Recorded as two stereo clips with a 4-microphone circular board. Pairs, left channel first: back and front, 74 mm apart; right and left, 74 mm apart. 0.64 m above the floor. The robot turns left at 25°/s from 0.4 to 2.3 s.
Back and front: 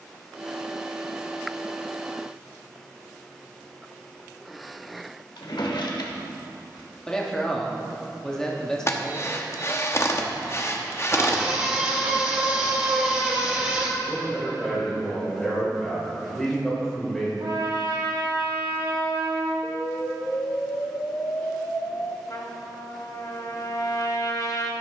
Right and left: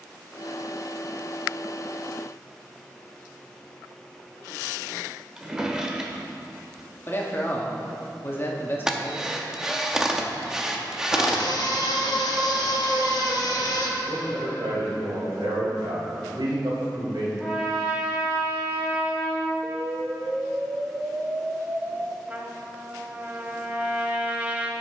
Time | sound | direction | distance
5.4 | a drawer | 170° left | 1.0 m
7.1 | a man speaking | 105° right | 1.2 m
8.9 | a drill | 170° left | 0.8 m
11.1 | a scream | 75° right | 1.9 m
14.0 | a man speaking | 100° left | 2.0 m
17.4 | a trumpet | 10° left | 2.5 m
19.6 | an explosion | 150° left | 0.8 m
22.3 | a trumpet | 160° left | 1.0 m